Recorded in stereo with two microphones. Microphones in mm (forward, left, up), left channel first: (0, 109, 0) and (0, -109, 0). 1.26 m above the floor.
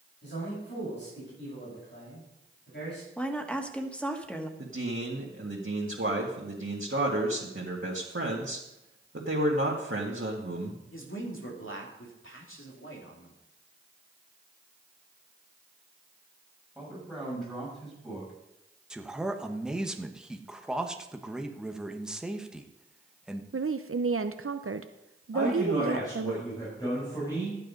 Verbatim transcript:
As only fools speak evil of the clay. The very Why not ask him softer? The dean and the dean's wife and the dean's daughters had been her best friends, but they were not friends on whom His wings were black with patches of white on them. Father Brown dropped his book. To her amazement, he crossed the great river in safety, and relief in the end conquered. The I do not ask what you have done for me,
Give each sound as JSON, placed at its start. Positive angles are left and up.
{"t": 0.2, "sound": "a man speaking", "side_deg": 55, "distance_m": 8.0}
{"t": 3.2, "sound": "a woman speaking", "side_deg": 5, "distance_m": 1.5}
{"t": 4.6, "sound": "a man speaking", "side_deg": -70, "distance_m": 1.8}
{"t": 10.9, "sound": "a man speaking", "side_deg": 70, "distance_m": 2.5}
{"t": 16.8, "sound": "a man speaking", "side_deg": 0, "distance_m": 6.5}
{"t": 18.9, "sound": "a man speaking", "side_deg": -5, "distance_m": 1.1}
{"t": 23.5, "sound": "a woman speaking", "side_deg": -80, "distance_m": 0.6}
{"t": 25.3, "sound": "a man speaking", "side_deg": 20, "distance_m": 6.5}